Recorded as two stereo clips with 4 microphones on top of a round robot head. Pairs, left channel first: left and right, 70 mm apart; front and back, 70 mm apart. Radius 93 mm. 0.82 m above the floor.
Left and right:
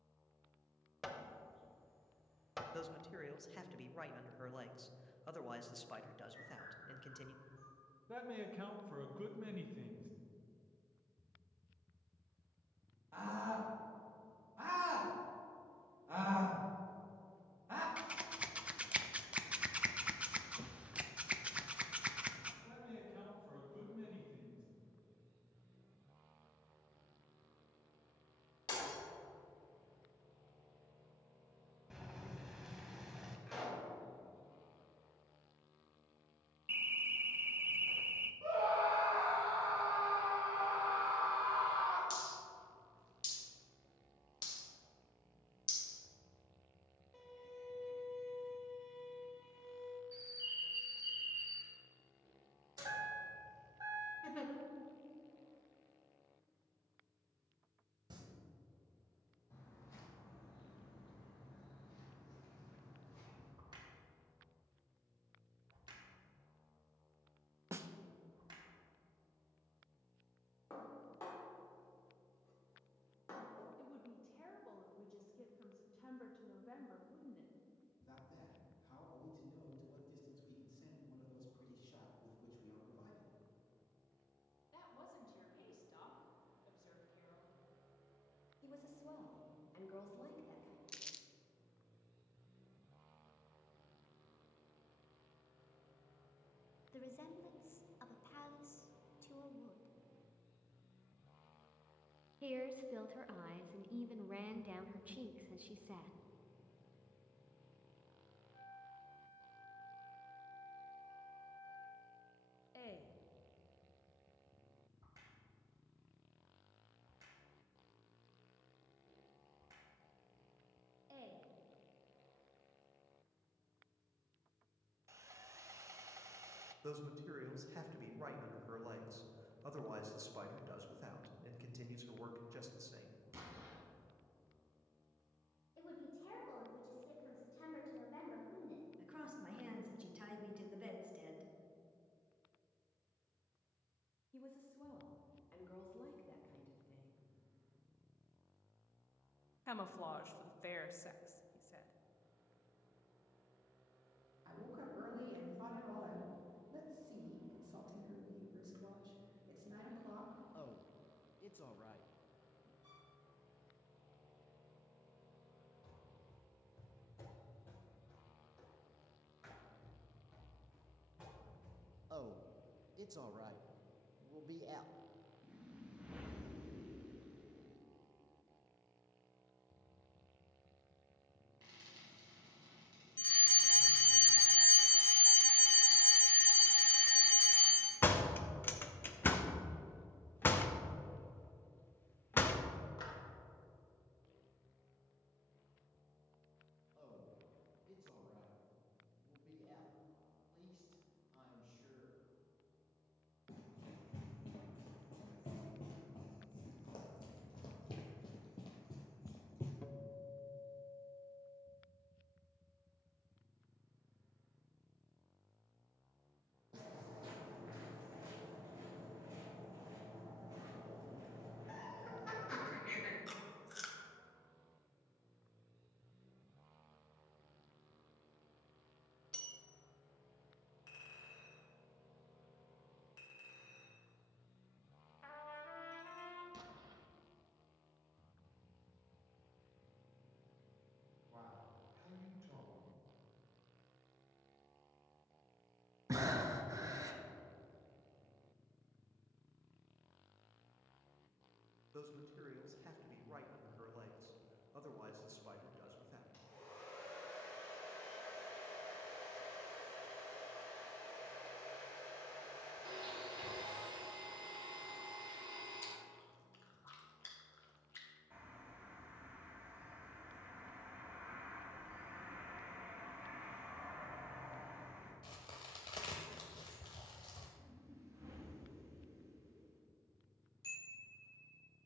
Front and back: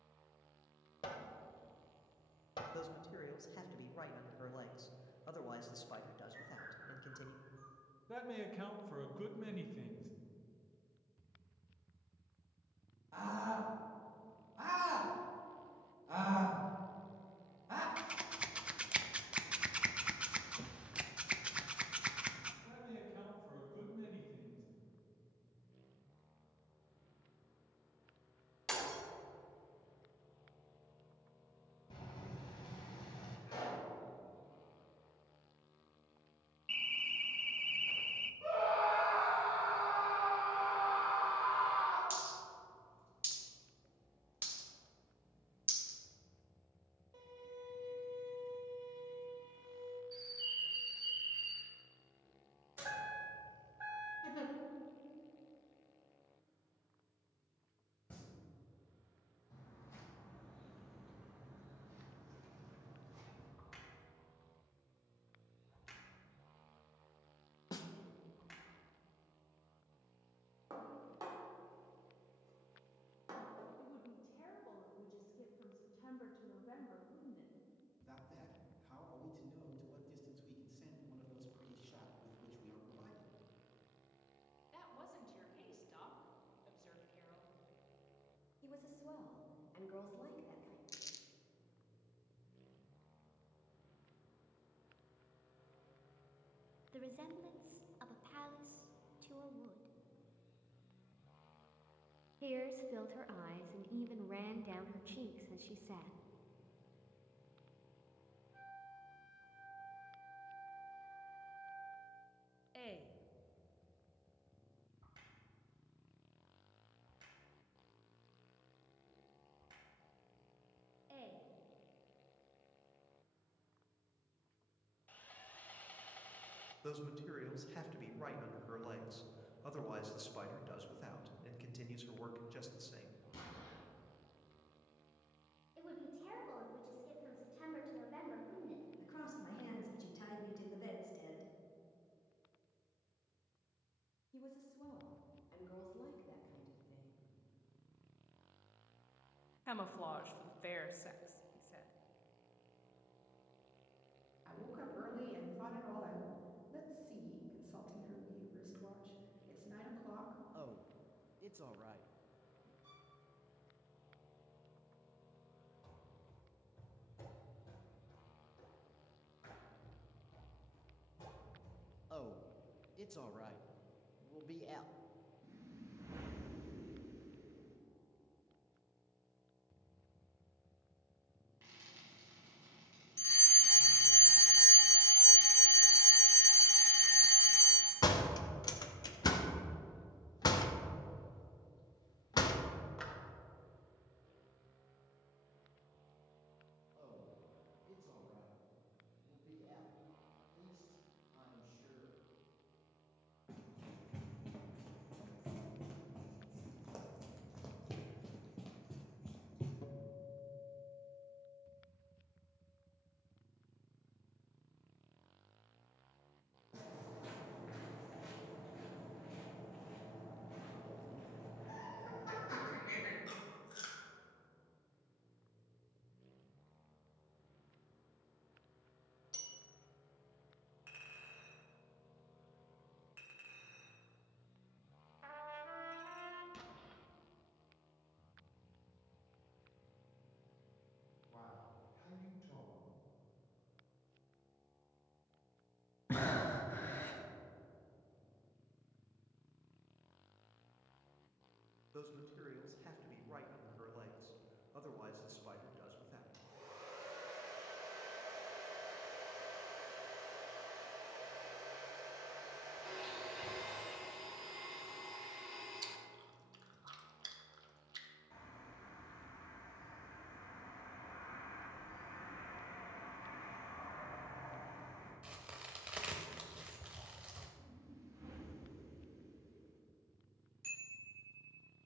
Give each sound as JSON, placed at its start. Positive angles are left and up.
{"t": 1.0, "sound": "hammering", "azimuth_deg": 0, "distance_m": 0.8}
{"t": 2.7, "sound": "a man speaking", "azimuth_deg": 0, "distance_m": 0.9}
{"t": 6.3, "sound": "a bird", "azimuth_deg": 125, "distance_m": 1.8}
{"t": 8.1, "sound": "a man speaking", "azimuth_deg": -110, "distance_m": 0.9}
{"t": 13.1, "sound": "a scream", "azimuth_deg": -140, "distance_m": 2.0}
{"t": 18.0, "sound": "scissors", "azimuth_deg": -130, "distance_m": 0.6}
{"t": 22.6, "sound": "a man speaking", "azimuth_deg": -160, "distance_m": 3.5}
{"t": 28.7, "sound": "breaking glass", "azimuth_deg": 85, "distance_m": 4.0}
{"t": 31.9, "sound": "boiling", "azimuth_deg": -10, "distance_m": 0.9}
{"t": 33.5, "sound": "a pop", "azimuth_deg": 0, "distance_m": 3.5}
{"t": 36.7, "sound": "an alarm", "azimuth_deg": -65, "distance_m": 0.7}
{"t": 38.4, "sound": "a scream", "azimuth_deg": -90, "distance_m": 1.8}
{"t": 42.1, "sound": "a dropped coin", "azimuth_deg": 120, "distance_m": 2.0}
{"t": 47.1, "sound": "a violin", "azimuth_deg": -175, "distance_m": 1.3}
{"t": 50.1, "sound": "a bird", "azimuth_deg": -145, "distance_m": 1.3}
{"t": 52.8, "sound": "a chime", "azimuth_deg": -120, "distance_m": 3.5}
{"t": 54.2, "sound": "a giggle", "azimuth_deg": 20, "distance_m": 1.7}
{"t": 58.1, "sound": "singing", "azimuth_deg": -75, "distance_m": 1.3}
{"t": 59.5, "sound": "footsteps", "azimuth_deg": 35, "distance_m": 2.0}
{"t": 63.6, "sound": "a crack", "azimuth_deg": -85, "distance_m": 1.6}
{"t": 67.7, "sound": "a snare drum", "azimuth_deg": -40, "distance_m": 0.6}
{"t": 70.7, "sound": "dishes clattering", "azimuth_deg": 145, "distance_m": 1.9}
{"t": 73.8, "sound": "a woman speaking", "azimuth_deg": 10, "distance_m": 1.0}
{"t": 78.0, "sound": "a man speaking", "azimuth_deg": 90, "distance_m": 2.5}
{"t": 84.7, "sound": "a woman speaking", "azimuth_deg": 80, "distance_m": 2.0}
{"t": 88.6, "sound": "a woman speaking", "azimuth_deg": 50, "distance_m": 2.0}
{"t": 90.9, "sound": "crumpling", "azimuth_deg": 15, "distance_m": 0.7}
{"t": 96.9, "sound": "a woman speaking", "azimuth_deg": 125, "distance_m": 0.7}
{"t": 102.4, "sound": "a woman speaking", "azimuth_deg": -145, "distance_m": 0.7}
{"t": 108.5, "sound": "a flute", "azimuth_deg": 100, "distance_m": 1.9}
{"t": 112.8, "sound": "a woman speaking", "azimuth_deg": 85, "distance_m": 0.6}
{"t": 115.0, "sound": "a crack", "azimuth_deg": -145, "distance_m": 1.1}
{"t": 121.1, "sound": "a woman speaking", "azimuth_deg": -125, "distance_m": 1.1}
{"t": 125.1, "sound": "sawing", "azimuth_deg": -60, "distance_m": 0.6}
{"t": 126.8, "sound": "a man speaking", "azimuth_deg": -90, "distance_m": 1.2}
{"t": 133.3, "sound": "an explosion", "azimuth_deg": -40, "distance_m": 2.0}
{"t": 135.8, "sound": "a woman speaking", "azimuth_deg": 105, "distance_m": 1.5}
{"t": 139.0, "sound": "a woman speaking", "azimuth_deg": -20, "distance_m": 1.8}
{"t": 144.3, "sound": "a woman speaking", "azimuth_deg": 30, "distance_m": 1.1}
{"t": 149.7, "sound": "a woman speaking", "azimuth_deg": 50, "distance_m": 0.7}
{"t": 154.4, "sound": "a woman speaking", "azimuth_deg": -105, "distance_m": 2.0}
{"t": 160.5, "sound": "a man speaking", "azimuth_deg": 140, "distance_m": 0.5}
{"t": 162.8, "sound": "a violin", "azimuth_deg": -125, "distance_m": 4.0}
{"t": 165.8, "sound": "running footsteps", "azimuth_deg": 90, "distance_m": 2.0}
{"t": 172.1, "sound": "a man speaking", "azimuth_deg": -80, "distance_m": 0.6}
{"t": 175.4, "sound": "a whoosh", "azimuth_deg": -155, "distance_m": 1.2}
{"t": 181.6, "sound": "frying", "azimuth_deg": -125, "distance_m": 3.0}
{"t": 183.2, "sound": "a fire alarm", "azimuth_deg": 35, "distance_m": 2.5}
{"t": 188.0, "sound": "a door slam", "azimuth_deg": 30, "distance_m": 0.7}
{"t": 193.0, "sound": "a clap", "azimuth_deg": 80, "distance_m": 2.0}
{"t": 196.9, "sound": "a man speaking", "azimuth_deg": -165, "distance_m": 1.5}
{"t": 203.5, "sound": "running footsteps", "azimuth_deg": 105, "distance_m": 3.5}
{"t": 209.8, "sound": "a guitar", "azimuth_deg": 20, "distance_m": 0.6}
{"t": 216.7, "sound": "footsteps", "azimuth_deg": -120, "distance_m": 2.5}
{"t": 221.7, "sound": "laughter", "azimuth_deg": 15, "distance_m": 3.5}
{"t": 223.3, "sound": "chewing", "azimuth_deg": 0, "distance_m": 1.4}
{"t": 229.3, "sound": "a bell", "azimuth_deg": 10, "distance_m": 1.2}
{"t": 230.9, "sound": "a clink", "azimuth_deg": 120, "distance_m": 2.0}
{"t": 235.2, "sound": "a trumpet", "azimuth_deg": 145, "distance_m": 1.2}
{"t": 236.5, "sound": "an explosion", "azimuth_deg": -95, "distance_m": 0.9}
{"t": 241.3, "sound": "a man speaking", "azimuth_deg": -45, "distance_m": 4.0}
{"t": 246.1, "sound": "breathing", "azimuth_deg": -55, "distance_m": 1.0}
{"t": 251.9, "sound": "a man speaking", "azimuth_deg": -130, "distance_m": 1.1}
{"t": 256.3, "sound": "a hair dryer", "azimuth_deg": 150, "distance_m": 2.5}
{"t": 262.9, "sound": "a blender", "azimuth_deg": -90, "distance_m": 1.2}
{"t": 265.8, "sound": "chewing", "azimuth_deg": 150, "distance_m": 0.8}
{"t": 268.3, "sound": "a bird", "azimuth_deg": -25, "distance_m": 2.0}
{"t": 275.2, "sound": "a crack", "azimuth_deg": 110, "distance_m": 0.7}
{"t": 277.6, "sound": "a whoosh", "azimuth_deg": -135, "distance_m": 1.1}
{"t": 280.6, "sound": "a chime", "azimuth_deg": 125, "distance_m": 2.0}